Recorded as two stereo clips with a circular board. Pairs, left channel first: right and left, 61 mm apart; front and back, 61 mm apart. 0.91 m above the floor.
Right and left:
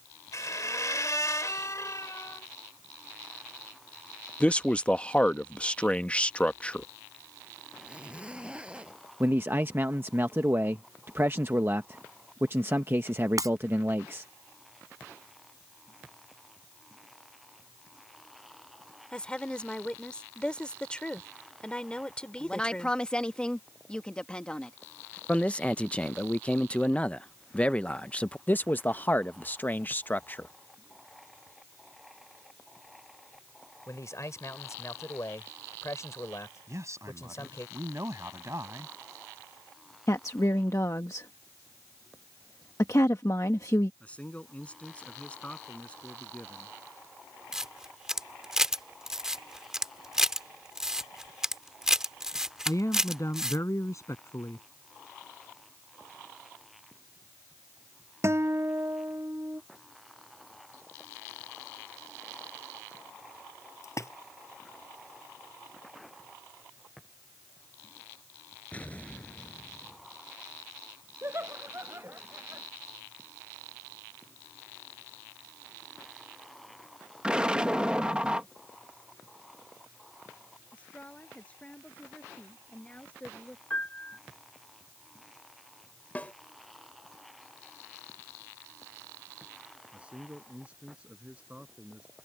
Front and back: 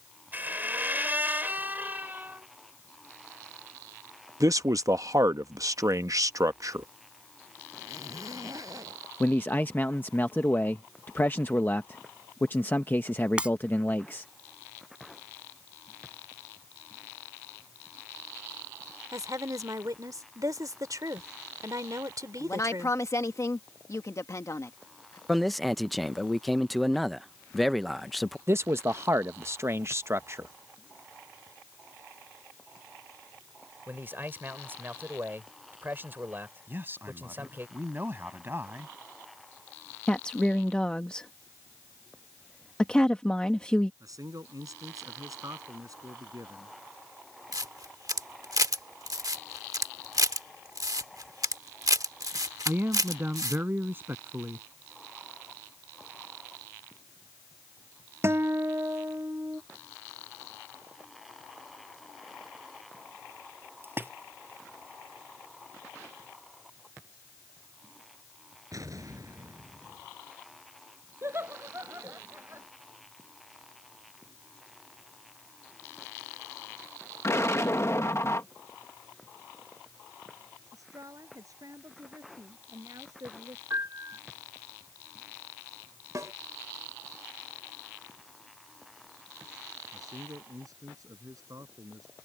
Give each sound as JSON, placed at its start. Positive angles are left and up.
{"t": 0.3, "sound": "a squeak", "azimuth_deg": -120}
{"t": 4.4, "sound": "a man speaking", "azimuth_deg": -160}
{"t": 7.7, "sound": "a zipper", "azimuth_deg": 165}
{"t": 9.2, "sound": "a man speaking", "azimuth_deg": 50}
{"t": 13.4, "sound": "breaking glass", "azimuth_deg": 110}
{"t": 19.1, "sound": "a woman speaking", "azimuth_deg": -165}
{"t": 22.4, "sound": "a woman speaking", "azimuth_deg": -15}
{"t": 25.3, "sound": "a man speaking", "azimuth_deg": -85}
{"t": 28.5, "sound": "a man speaking", "azimuth_deg": -145}
{"t": 33.9, "sound": "a man speaking", "azimuth_deg": -125}
{"t": 36.7, "sound": "a man speaking", "azimuth_deg": 125}
{"t": 40.1, "sound": "a woman speaking", "azimuth_deg": -70}
{"t": 44.0, "sound": "a man speaking", "azimuth_deg": -160}
{"t": 47.5, "sound": "a camera shutter", "azimuth_deg": 170}
{"t": 52.6, "sound": "a man speaking", "azimuth_deg": -125}
{"t": 58.2, "sound": "a guitar", "azimuth_deg": 135}
{"t": 63.8, "sound": "a splash", "azimuth_deg": -125}
{"t": 68.7, "sound": "an explosion", "azimuth_deg": -155}
{"t": 71.2, "sound": "laughter", "azimuth_deg": 135}
{"t": 77.2, "sound": "an explosion", "azimuth_deg": 20}
{"t": 80.7, "sound": "a woman speaking", "azimuth_deg": -155}
{"t": 83.7, "sound": "a piano", "azimuth_deg": -145}
{"t": 86.2, "sound": "a snare drum", "azimuth_deg": -155}
{"t": 89.9, "sound": "a man speaking", "azimuth_deg": 160}